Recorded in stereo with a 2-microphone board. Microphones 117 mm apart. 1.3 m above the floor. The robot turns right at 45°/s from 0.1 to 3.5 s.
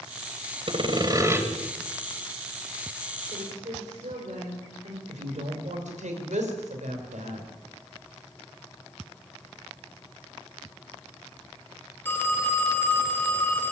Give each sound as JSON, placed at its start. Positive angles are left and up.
{"t": 0.7, "sound": "sawing", "azimuth_deg": -55, "distance_m": 2.5}
{"t": 3.3, "sound": "a woman speaking", "side_deg": -85, "distance_m": 5.5}
{"t": 5.1, "sound": "a woman speaking", "side_deg": -80, "distance_m": 5.0}
{"t": 12.1, "sound": "a phone ringing", "side_deg": 15, "distance_m": 3.0}